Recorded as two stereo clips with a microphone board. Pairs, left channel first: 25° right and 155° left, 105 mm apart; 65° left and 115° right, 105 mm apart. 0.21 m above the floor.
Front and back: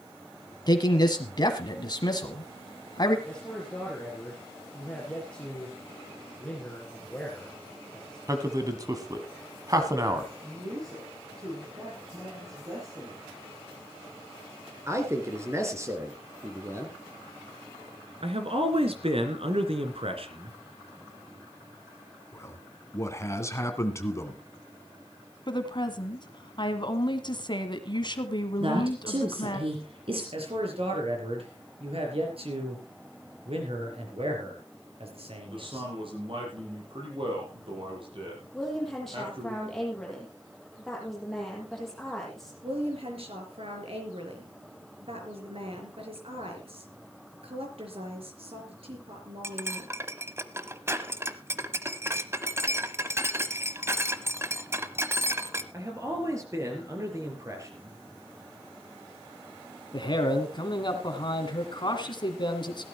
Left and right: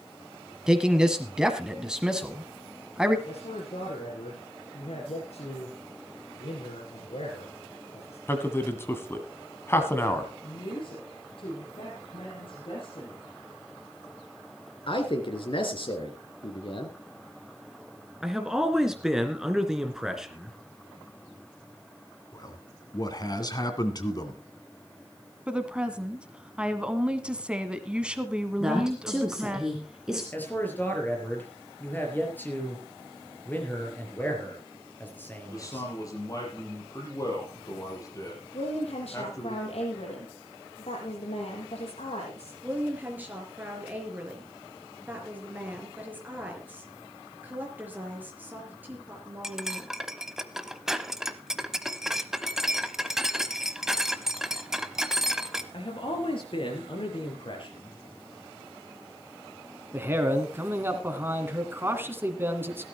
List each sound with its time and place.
0.7 s a man speaking: 35° right, 1.2 m
3.3 s a man speaking: 60° left, 4.5 m
8.3 s a man speaking: 125° left, 1.8 m
10.4 s a woman speaking: 105° left, 6 m
14.9 s a man speaking: 95° left, 2.5 m
18.2 s a man speaking: 165° left, 2 m
22.3 s a man speaking: 30° left, 2 m
25.5 s a woman speaking: 35° right, 1.7 m
28.6 s a woman speaking: 165° left, 3 m
30.3 s a man speaking: 140° left, 4.5 m
35.5 s a man speaking: 125° left, 7 m
38.5 s a woman speaking: 65° left, 6.5 m
42.6 s a woman speaking: 175° left, 4.5 m
49.4 s cutlery clinking: 170° left, 0.9 m
55.7 s a man speaking: 100° left, 4.5 m
59.9 s a man speaking: 50° right, 2 m